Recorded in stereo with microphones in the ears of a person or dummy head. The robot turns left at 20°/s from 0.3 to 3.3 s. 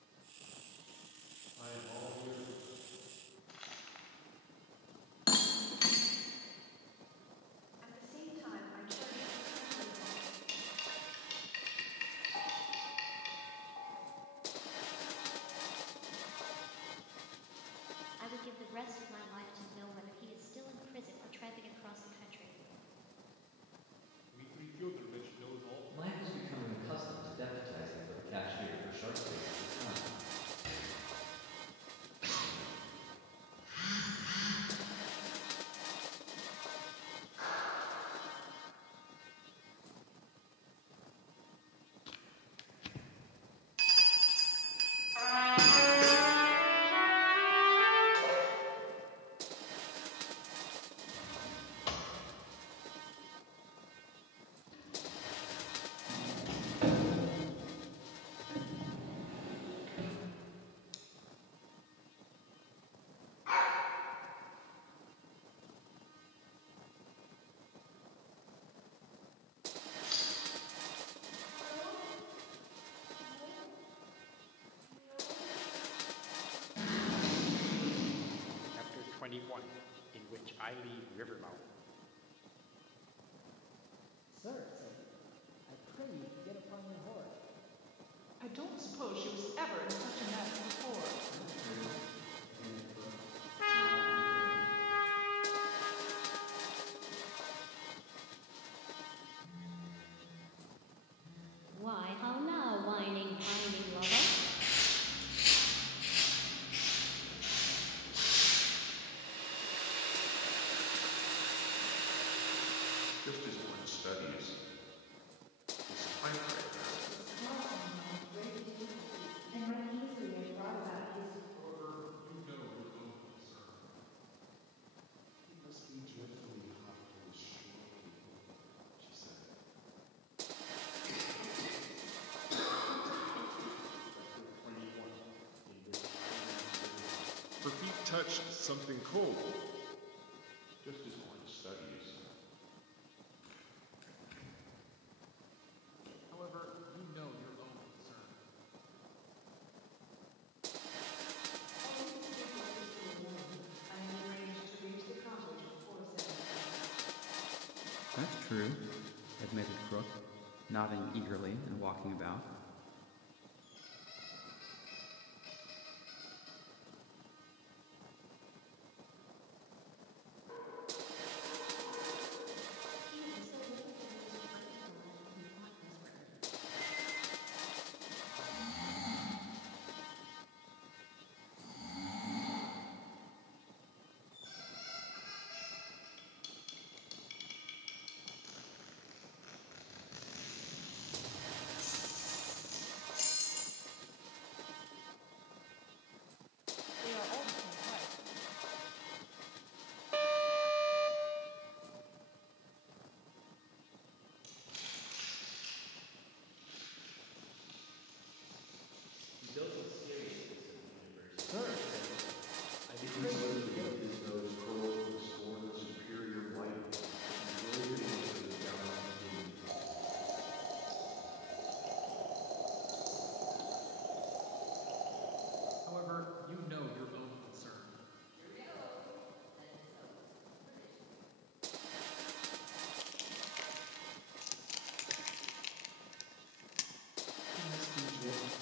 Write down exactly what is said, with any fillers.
At the same time, I cherish the pleasure of all. I would give the rest of my life to know whether he is still in prison or traveling across the country. Mike was becoming accustomed to deputizing for the cashier for shark bait at the time. twenty-one, in which I leave Rivermouth. Sir, said he, I pray you to get upon your horse. I don't suppose she was ever in such a mess before. Not true. Admitted Brooke, smiling eagerly. Why, how now, whining, pining lover? Just his own studies. His typewriter. His task involved great difficulty and might easily have brought about his... However, you know your own concern. He must be dreadfully hot for his shore people, she said. Chapter twenty-one, in which I leave Rivermouth. Her feet touched something cold. Just his own studies. However, you know your own concern. While we must take this history alone, I had arranged to reach the cottage before seven o'clock. That's true, admitted Crook, nodding eagerly and walking about. He was so old that he was afraid to die, and he fought desperately. They are all the same price. He built a seriousness at the university. Sir, said he, I pray you to get his nose curled with the scorn of superior white, but the warrior answered with gallant dignity. However, you know your own concern. Cheerio, said his host, prudishly. He must be dreadful.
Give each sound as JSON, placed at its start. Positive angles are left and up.
{"t": 1.6, "sound": "a man speaking", "side_deg": 20, "distance_m": 3.0}
{"t": 3.5, "sound": "crumpling", "side_deg": 0, "distance_m": 1.4}
{"t": 5.3, "sound": "a rattle", "side_deg": 25, "distance_m": 0.8}
{"t": 7.8, "sound": "a woman speaking", "side_deg": 5, "distance_m": 3.5}
{"t": 10.2, "sound": "cutlery clinking", "side_deg": 45, "distance_m": 1.3}
{"t": 12.3, "sound": "a bell", "side_deg": 30, "distance_m": 1.4}
{"t": 18.2, "sound": "a woman speaking", "side_deg": -10, "distance_m": 1.8}
{"t": 24.3, "sound": "a man speaking", "side_deg": 40, "distance_m": 1.1}
{"t": 25.9, "sound": "a man speaking", "side_deg": -30, "distance_m": 2.0}
{"t": 30.6, "sound": "a door slam", "side_deg": -40, "distance_m": 2.5}
{"t": 32.2, "sound": "an explosion", "side_deg": -70, "distance_m": 0.6}
{"t": 33.6, "sound": "a phone buzzing", "side_deg": 45, "distance_m": 1.7}
{"t": 37.4, "sound": "a clap", "side_deg": 65, "distance_m": 4.5}
{"t": 42.1, "sound": "tearing paper", "side_deg": 30, "distance_m": 0.6}
{"t": 43.8, "sound": "a bell", "side_deg": -65, "distance_m": 1.1}
{"t": 45.1, "sound": "a trumpet", "side_deg": 5, "distance_m": 3.5}
{"t": 48.1, "sound": "dishes clattering", "side_deg": 15, "distance_m": 2.5}
{"t": 51.1, "sound": "a drawer", "side_deg": 30, "distance_m": 1.3}
{"t": 56.1, "sound": "a sliding door", "side_deg": -45, "distance_m": 1.2}
{"t": 60.9, "sound": "scissors", "side_deg": 20, "distance_m": 0.9}
{"t": 63.5, "sound": "a dog barking", "side_deg": 65, "distance_m": 3.0}
{"t": 70.0, "sound": "scissors", "side_deg": 5, "distance_m": 2.5}
{"t": 71.5, "sound": "a child speaking", "side_deg": -15, "distance_m": 2.0}
{"t": 76.8, "sound": "a zipper", "side_deg": 15, "distance_m": 2.0}
{"t": 78.8, "sound": "a man speaking", "side_deg": 5, "distance_m": 0.8}
{"t": 84.3, "sound": "a man speaking", "side_deg": 25, "distance_m": 0.7}
{"t": 88.4, "sound": "a woman speaking", "side_deg": -5, "distance_m": 1.3}
{"t": 91.3, "sound": "a man speaking", "side_deg": 80, "distance_m": 4.5}
{"t": 93.6, "sound": "a trumpet", "side_deg": 50, "distance_m": 0.9}
{"t": 99.4, "sound": "a phone buzzing", "side_deg": -20, "distance_m": 5.0}
{"t": 101.7, "sound": "a woman speaking", "side_deg": -35, "distance_m": 0.9}
{"t": 103.4, "sound": "footsteps", "side_deg": -15, "distance_m": 2.5}
{"t": 109.0, "sound": "a hair dryer", "side_deg": -35, "distance_m": 0.7}
{"t": 113.2, "sound": "a man speaking", "side_deg": 70, "distance_m": 1.7}
{"t": 117.1, "sound": "a woman speaking", "side_deg": 45, "distance_m": 3.5}
{"t": 121.5, "sound": "a man speaking", "side_deg": -40, "distance_m": 3.0}
{"t": 125.5, "sound": "a man speaking", "side_deg": -35, "distance_m": 2.5}
{"t": 131.1, "sound": "a cough", "side_deg": 80, "distance_m": 3.0}
{"t": 134.2, "sound": "a man speaking", "side_deg": 65, "distance_m": 1.3}
{"t": 137.6, "sound": "a man speaking", "side_deg": -75, "distance_m": 0.7}
{"t": 140.8, "sound": "a man speaking", "side_deg": -5, "distance_m": 1.3}
{"t": 143.4, "sound": "tearing paper", "side_deg": 40, "distance_m": 2.0}
{"t": 146.3, "sound": "a man speaking", "side_deg": 25, "distance_m": 1.1}
{"t": 151.8, "sound": "a woman speaking", "side_deg": 20, "distance_m": 4.0}
{"t": 158.2, "sound": "a man speaking", "side_deg": 65, "distance_m": 0.6}
{"t": 163.6, "sound": "a squeak", "side_deg": 35, "distance_m": 1.3}
{"t": 170.5, "sound": "a dropped coin", "side_deg": 20, "distance_m": 2.0}
{"t": 173.1, "sound": "a woman speaking", "side_deg": -85, "distance_m": 1.6}
{"t": 176.7, "sound": "a microwave", "side_deg": -30, "distance_m": 2.0}
{"t": 178.2, "sound": "snoring", "side_deg": 65, "distance_m": 5.0}
{"t": 184.3, "sound": "a squeak", "side_deg": 20, "distance_m": 2.0}
{"t": 186.2, "sound": "cutlery clinking", "side_deg": 60, "distance_m": 1.5}
{"t": 188.4, "sound": "a zipper", "side_deg": 20, "distance_m": 0.8}
{"t": 191.8, "sound": "keys jangling", "side_deg": 40, "distance_m": 1.2}
{"t": 197.0, "sound": "a woman speaking", "side_deg": 20, "distance_m": 0.9}
{"t": 200.1, "sound": "an alarm", "side_deg": -10, "distance_m": 0.5}
{"t": 204.4, "sound": "crumpling", "side_deg": -35, "distance_m": 2.0}
{"t": 209.4, "sound": "a man speaking", "side_deg": -75, "distance_m": 1.6}
{"t": 211.4, "sound": "a man speaking", "side_deg": 5, "distance_m": 1.0}
{"t": 213.0, "sound": "a man speaking", "side_deg": 20, "distance_m": 2.5}
{"t": 219.7, "sound": "boiling", "side_deg": -45, "distance_m": 0.9}
{"t": 225.9, "sound": "a man speaking", "side_deg": -55, "distance_m": 1.2}
{"t": 228.3, "sound": "a woman speaking", "side_deg": -15, "distance_m": 2.5}
{"t": 233.0, "sound": "crushing", "side_deg": 45, "distance_m": 0.6}
{"t": 237.6, "sound": "a man speaking", "side_deg": -35, "distance_m": 1.5}